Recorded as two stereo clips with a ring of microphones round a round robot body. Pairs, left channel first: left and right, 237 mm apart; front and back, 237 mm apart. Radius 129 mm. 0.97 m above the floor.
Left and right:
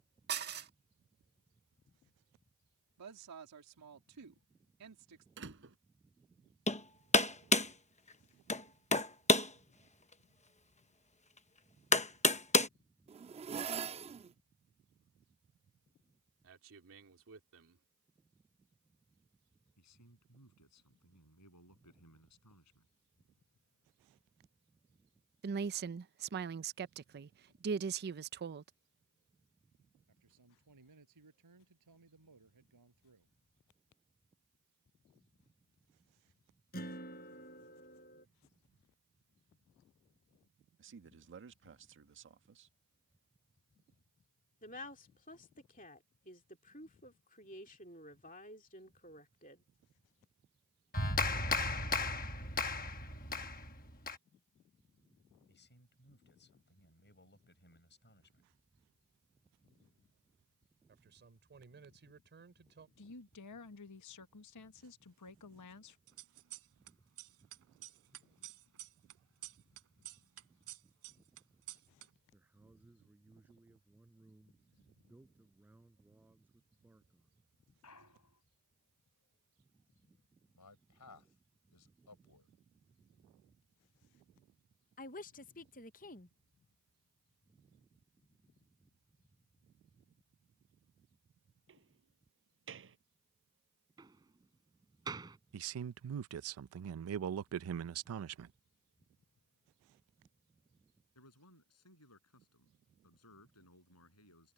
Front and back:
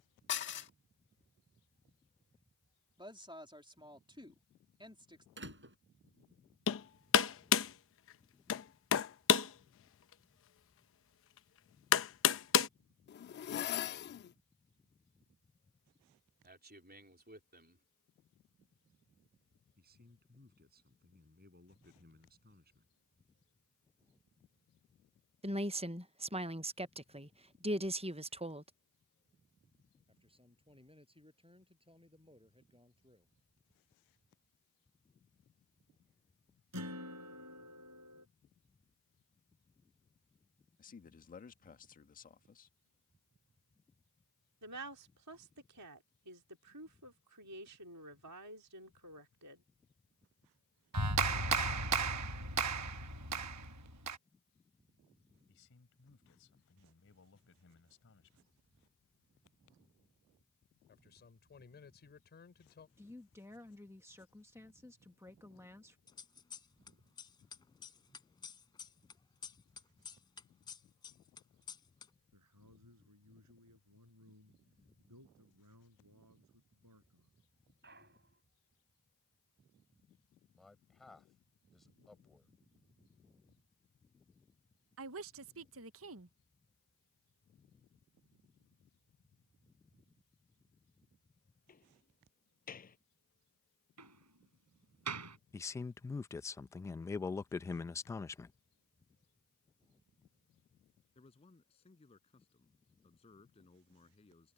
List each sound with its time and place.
0.3 s dishes clattering: 40° right
3.0 s a woman speaking: 110° right
5.4 s a door slam: 140° right
6.7 s hammering: 30° left
13.1 s a zipper: 30° right
16.4 s a man speaking: 130° right
19.8 s a man speaking: 125° left
25.4 s a woman speaking: 120° right
30.1 s a man speaking: 110° right
36.7 s a guitar: 145° left
40.8 s a man speaking: 55° right
44.6 s a woman speaking: 150° left
50.9 s a clap: 150° left
55.5 s a man speaking: 45° left
60.9 s a man speaking: 45° right
63.0 s a woman speaking: 100° left
66.1 s scissors: 70° right
72.3 s a man speaking: 175° right
77.8 s a clunk: 125° left
80.5 s a man speaking: 90° left
85.0 s a woman speaking: 145° left
91.7 s a door slam: 55° right
94.0 s a door slam: 165° right
95.5 s a man speaking: 80° right
101.2 s a man speaking: 70° left